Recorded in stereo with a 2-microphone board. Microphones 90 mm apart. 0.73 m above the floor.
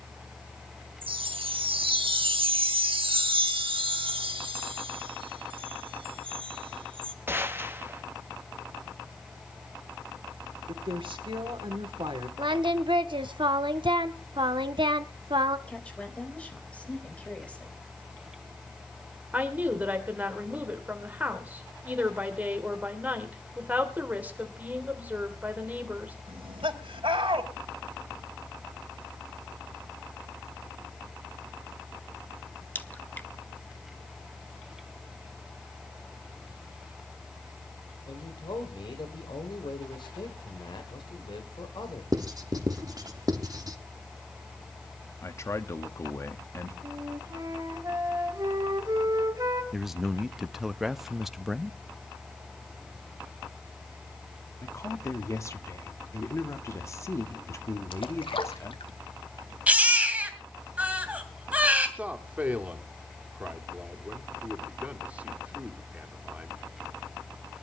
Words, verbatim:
With their skill and their fire. London Bridge is falling down, falling down, fall. Ketch went down the shop, sniffing curiously. I knew that I could not remove it from the house, either by day or by night, without the risk of being observed by the neighbors. Oh! And you told me that the only way to escape from that was to live for others. I tried to look away, and... There is no need to telegraph for Mister Brennan? I called there yesterday and interrupted a scene between Lady Augusta... Stop, Phelan, cried Gladwin, who had begun to see through the pantomime.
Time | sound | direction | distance
1.0 | a chime | 75° right (ahead or behind) | 1.1 m
7.3 | a gunshot | 25° right (ahead or behind) | 1.1 m
10.7 | a woman speaking | 70° right (ahead or behind) | 2.5 m
12.4 | singing | 60° right (ahead or behind) | 0.8 m
15.7 | a woman speaking | 15° left (ahead or behind) | 4 m
19.3 | a woman speaking | 15° right (ahead or behind) | 3 m
26.3 | laughter | 80° right | 3.5 m
32.8 | a crack | 20° left (ahead or behind) | 1.0 m
38.1 | a man speaking | 60° left (ahead or behind) | 2.5 m
42.1 | writing | 45° right (ahead or behind) | 1.3 m
45.2 | a man speaking | 30° left (ahead or behind) | 1.1 m
46.8 | a flute | 40° right (ahead or behind) | 2.5 m
49.7 | a man speaking | 5° right (ahead or behind) | 0.7 m
54.6 | a woman speaking | 35° left (ahead or behind) | 1.4 m
57.9 | a splash | 75° left (ahead or behind) | 1.2 m
59.7 | a baby crying | 15° right (ahead or behind) | 2 m
62.0 | a man speaking | 15° right (ahead or behind) | 1.7 m